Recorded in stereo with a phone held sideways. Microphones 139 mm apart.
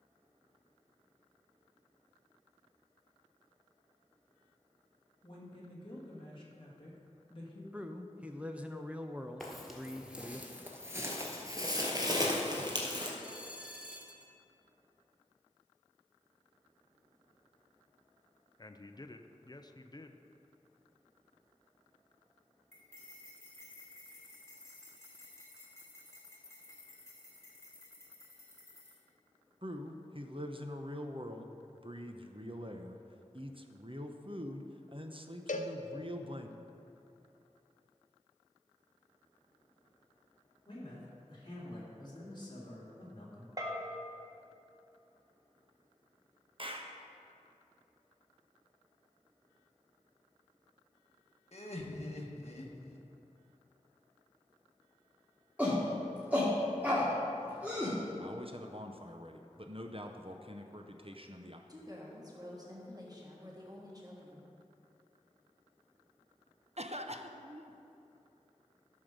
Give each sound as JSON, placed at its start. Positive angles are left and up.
{"t": 5.2, "sound": "a woman speaking", "side_deg": 40, "distance_m": 2.0}
{"t": 7.7, "sound": "a man speaking", "side_deg": -10, "distance_m": 0.6}
{"t": 9.4, "sound": "footsteps", "side_deg": 0, "distance_m": 1.6}
{"t": 13.2, "sound": "a bell", "side_deg": -10, "distance_m": 1.0}
{"t": 18.6, "sound": "a man speaking", "side_deg": 30, "distance_m": 0.5}
{"t": 22.7, "sound": "cutlery clinking", "side_deg": 20, "distance_m": 2.5}
{"t": 29.6, "sound": "a man speaking", "side_deg": -45, "distance_m": 0.7}
{"t": 35.5, "sound": "a cowbell", "side_deg": 75, "distance_m": 0.6}
{"t": 40.6, "sound": "a man speaking", "side_deg": 35, "distance_m": 3.0}
{"t": 43.6, "sound": "a bell", "side_deg": -25, "distance_m": 1.4}
{"t": 46.6, "sound": "a clap", "side_deg": -45, "distance_m": 0.7}
{"t": 51.5, "sound": "laughter", "side_deg": 55, "distance_m": 1.5}
{"t": 55.6, "sound": "a shout", "side_deg": -10, "distance_m": 1.3}
{"t": 58.2, "sound": "a man speaking", "side_deg": -45, "distance_m": 0.5}
{"t": 61.7, "sound": "a woman speaking", "side_deg": -30, "distance_m": 1.5}
{"t": 66.8, "sound": "a cough", "side_deg": -55, "distance_m": 0.6}